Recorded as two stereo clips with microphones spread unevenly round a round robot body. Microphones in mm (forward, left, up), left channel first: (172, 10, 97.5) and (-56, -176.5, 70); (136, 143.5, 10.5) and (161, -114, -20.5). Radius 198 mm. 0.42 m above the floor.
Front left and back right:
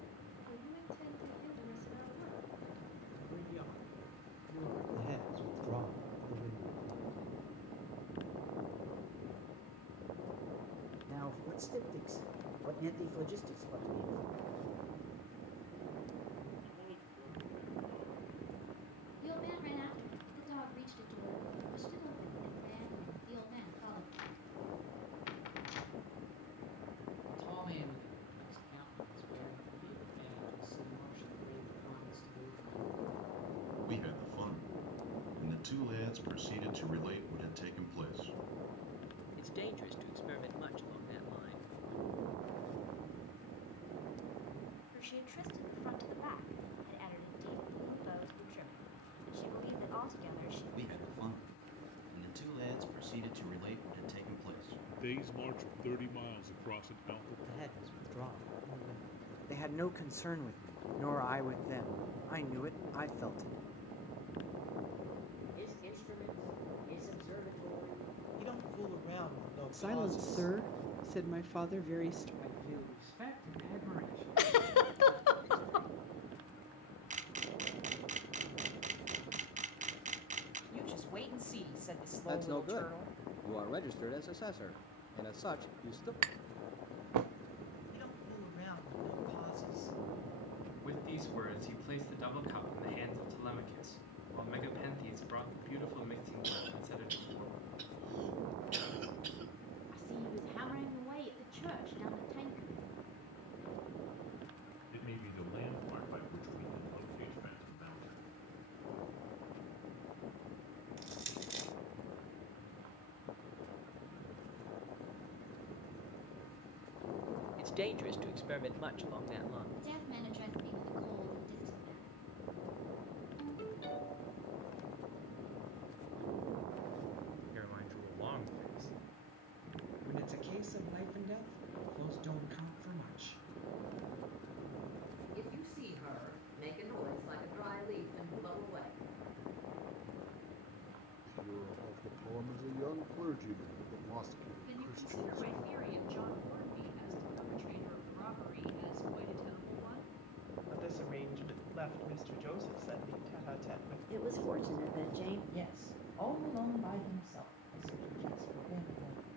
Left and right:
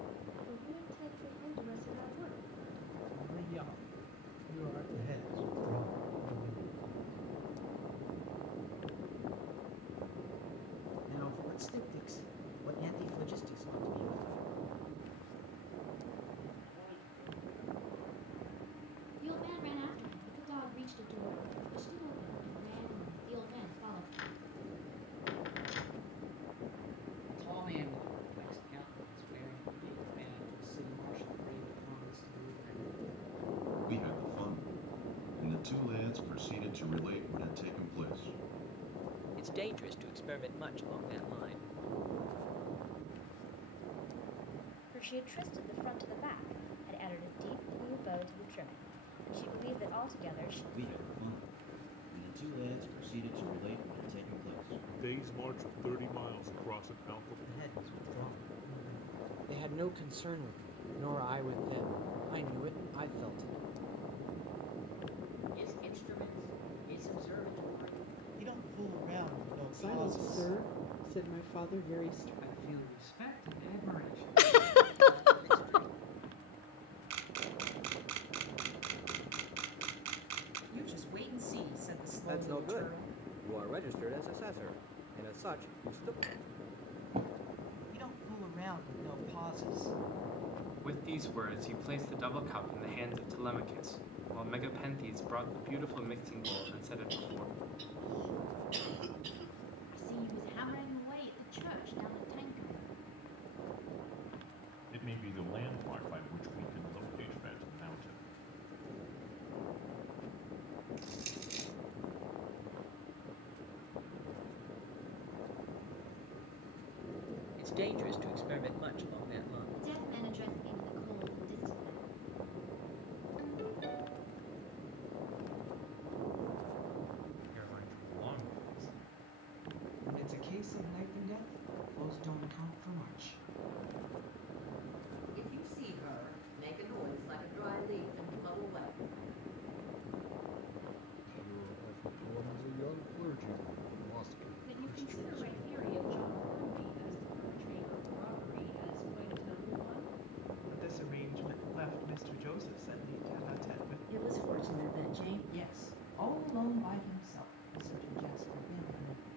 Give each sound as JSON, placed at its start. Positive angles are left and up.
{"t": 0.5, "sound": "a woman speaking", "azimuth_deg": -15, "distance_m": 4.5}
{"t": 3.1, "sound": "a woman speaking", "azimuth_deg": 0, "distance_m": 2.5}
{"t": 4.9, "sound": "a man speaking", "azimuth_deg": -95, "distance_m": 1.7}
{"t": 11.1, "sound": "a man speaking", "azimuth_deg": 140, "distance_m": 1.6}
{"t": 16.6, "sound": "a man speaking", "azimuth_deg": -75, "distance_m": 5.5}
{"t": 19.2, "sound": "a woman speaking", "azimuth_deg": -20, "distance_m": 4.5}
{"t": 24.1, "sound": "a cupboard door", "azimuth_deg": 50, "distance_m": 0.8}
{"t": 27.3, "sound": "a man speaking", "azimuth_deg": -35, "distance_m": 6.5}
{"t": 33.9, "sound": "a man speaking", "azimuth_deg": -110, "distance_m": 3.0}
{"t": 39.4, "sound": "a man speaking", "azimuth_deg": 0, "distance_m": 1.2}
{"t": 44.9, "sound": "a woman speaking", "azimuth_deg": 35, "distance_m": 2.0}
{"t": 50.7, "sound": "a man speaking", "azimuth_deg": -150, "distance_m": 3.0}
{"t": 54.9, "sound": "a man speaking", "azimuth_deg": 15, "distance_m": 0.8}
{"t": 57.5, "sound": "a man speaking", "azimuth_deg": 135, "distance_m": 1.2}
{"t": 59.5, "sound": "a man speaking", "azimuth_deg": -45, "distance_m": 0.9}
{"t": 65.5, "sound": "a man speaking", "azimuth_deg": 120, "distance_m": 5.0}
{"t": 68.4, "sound": "a man speaking", "azimuth_deg": -30, "distance_m": 3.0}
{"t": 69.7, "sound": "a woman speaking", "azimuth_deg": 145, "distance_m": 0.7}
{"t": 72.4, "sound": "a man speaking", "azimuth_deg": 135, "distance_m": 4.5}
{"t": 74.4, "sound": "a giggle", "azimuth_deg": 70, "distance_m": 0.6}
{"t": 77.1, "sound": "a camera shutter", "azimuth_deg": -75, "distance_m": 1.3}
{"t": 80.7, "sound": "a woman speaking", "azimuth_deg": -50, "distance_m": 3.0}
{"t": 82.3, "sound": "a man speaking", "azimuth_deg": -35, "distance_m": 0.8}
{"t": 86.2, "sound": "tapping", "azimuth_deg": -155, "distance_m": 0.7}
{"t": 87.9, "sound": "a man speaking", "azimuth_deg": 0, "distance_m": 3.5}
{"t": 90.8, "sound": "a man speaking", "azimuth_deg": 0, "distance_m": 4.0}
{"t": 96.4, "sound": "a cough", "azimuth_deg": -115, "distance_m": 3.0}
{"t": 99.9, "sound": "a woman speaking", "azimuth_deg": 130, "distance_m": 4.5}
{"t": 104.9, "sound": "a man speaking", "azimuth_deg": 5, "distance_m": 2.5}
{"t": 111.0, "sound": "crushing", "azimuth_deg": -95, "distance_m": 4.5}
{"t": 117.6, "sound": "a man speaking", "azimuth_deg": -55, "distance_m": 1.8}
{"t": 119.8, "sound": "a woman speaking", "azimuth_deg": -70, "distance_m": 6.0}
{"t": 123.4, "sound": "a ringtone", "azimuth_deg": -35, "distance_m": 4.5}
{"t": 127.5, "sound": "a man speaking", "azimuth_deg": -110, "distance_m": 1.5}
{"t": 130.0, "sound": "a woman speaking", "azimuth_deg": -100, "distance_m": 3.5}
{"t": 135.3, "sound": "a woman speaking", "azimuth_deg": -55, "distance_m": 6.5}
{"t": 141.3, "sound": "a man speaking", "azimuth_deg": 150, "distance_m": 1.0}
{"t": 144.6, "sound": "a woman speaking", "azimuth_deg": -170, "distance_m": 5.0}
{"t": 150.7, "sound": "a woman speaking", "azimuth_deg": 130, "distance_m": 3.0}
{"t": 154.1, "sound": "a woman speaking", "azimuth_deg": -60, "distance_m": 2.0}
{"t": 155.5, "sound": "a woman speaking", "azimuth_deg": 125, "distance_m": 2.5}